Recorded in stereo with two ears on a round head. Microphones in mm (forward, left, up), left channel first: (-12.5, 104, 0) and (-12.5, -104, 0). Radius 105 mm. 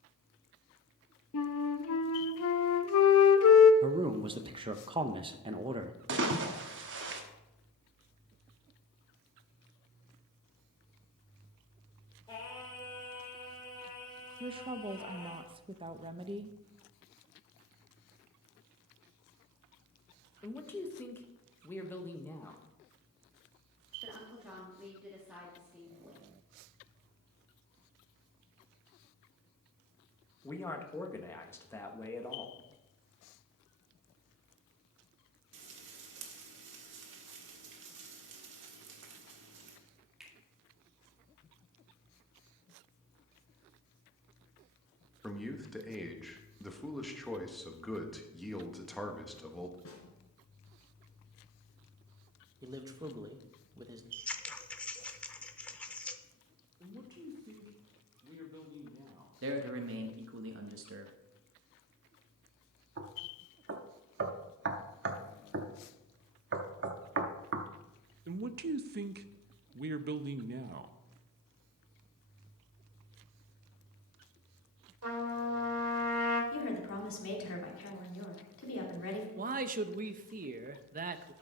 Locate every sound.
1.3 s a flute: 65° left (ahead or behind), 0.8 m
3.8 s a man speaking: 20° right (ahead or behind), 0.6 m
6.1 s a splash: 50° right (ahead or behind), 1.1 m
12.3 s singing: 20° left (ahead or behind), 3.5 m
14.4 s a woman speaking: 20° right (ahead or behind), 0.5 m
20.4 s a man speaking: 10° left (ahead or behind), 1.0 m
24.0 s a woman speaking: 5° right (ahead or behind), 2 m
30.4 s a man speaking: 10° left (ahead or behind), 1.2 m
35.5 s frying: 50° right (ahead or behind), 1.5 m
40.2 s a finger snap: centre (ahead or behind), 2.0 m
45.2 s a man speaking: centre (ahead or behind), 1.0 m
49.9 s a snare drum: 70° left (ahead or behind), 3 m
52.6 s a man speaking: 15° right (ahead or behind), 0.7 m
54.1 s scissors: 5° left (ahead or behind), 0.5 m
56.8 s a man speaking: 15° right (ahead or behind), 1.4 m
59.4 s a man speaking: 55° right (ahead or behind), 0.8 m
63.0 s knocking: 45° right (ahead or behind), 0.8 m
68.3 s a man speaking: 45° right (ahead or behind), 0.5 m
75.0 s a trumpet: 70° right (ahead or behind), 2 m
76.5 s a woman speaking: 60° left (ahead or behind), 2.5 m
79.4 s a man speaking: 35° right (ahead or behind), 0.6 m